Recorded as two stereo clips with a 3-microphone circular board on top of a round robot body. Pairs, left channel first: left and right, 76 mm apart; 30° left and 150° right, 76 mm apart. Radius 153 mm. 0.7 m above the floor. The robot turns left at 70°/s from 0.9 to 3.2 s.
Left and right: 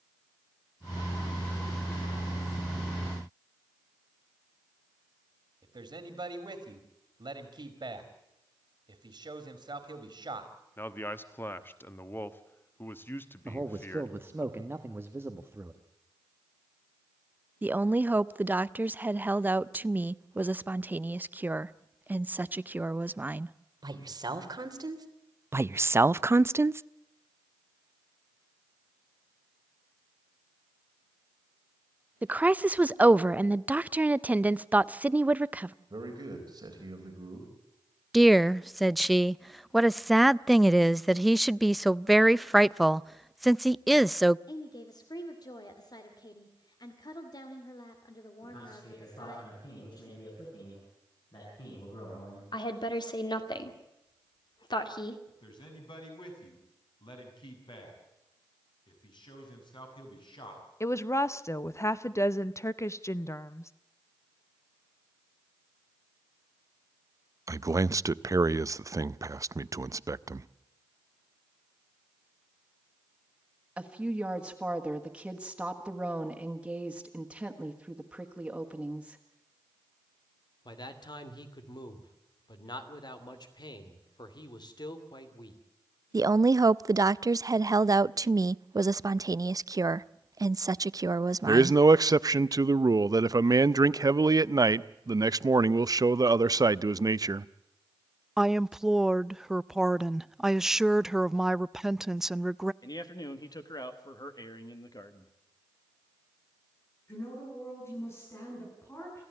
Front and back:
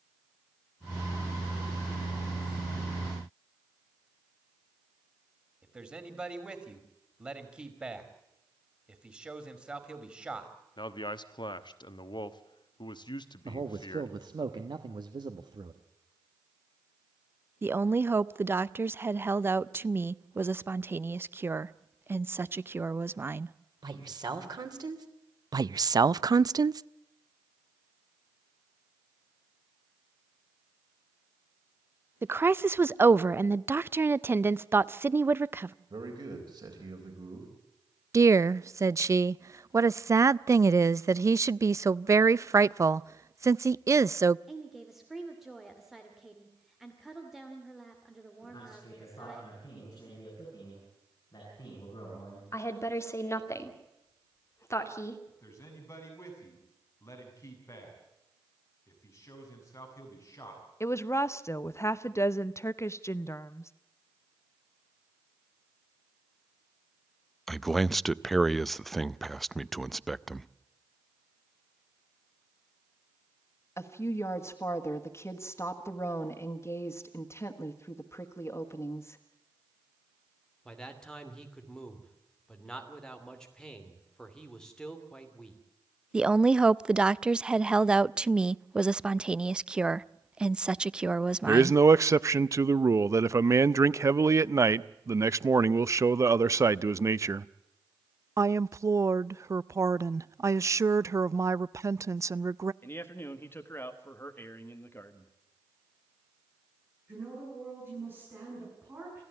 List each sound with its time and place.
5.6 s a man speaking: 80° right, 2.5 m
10.8 s a man speaking: 30° left, 1.3 m
13.4 s a man speaking: 150° right, 1.3 m
17.6 s a woman speaking: 130° right, 0.7 m
23.8 s a woman speaking: 120° right, 3 m
25.5 s a woman speaking: 140° right, 0.6 m
32.2 s a woman speaking: 140° right, 0.8 m
35.9 s a man speaking: 120° right, 4.5 m
38.1 s a woman speaking: straight behind, 0.5 m
44.5 s a woman speaking: 120° left, 2.5 m
48.4 s a man speaking: 75° left, 8.5 m
52.5 s a woman speaking: 80° left, 2.5 m
55.3 s a man speaking: 85° left, 6.5 m
60.8 s a woman speaking: 60° left, 0.8 m
67.5 s a man speaking: 55° right, 0.6 m
73.8 s a woman speaking: 15° right, 1.6 m
80.7 s a man speaking: 110° left, 3 m
86.1 s a woman speaking: 75° right, 0.5 m
91.5 s a man speaking: 110° right, 0.6 m
98.4 s a woman speaking: 175° right, 0.5 m
102.8 s a man speaking: 85° left, 1.9 m
107.1 s a woman speaking: 145° left, 9.5 m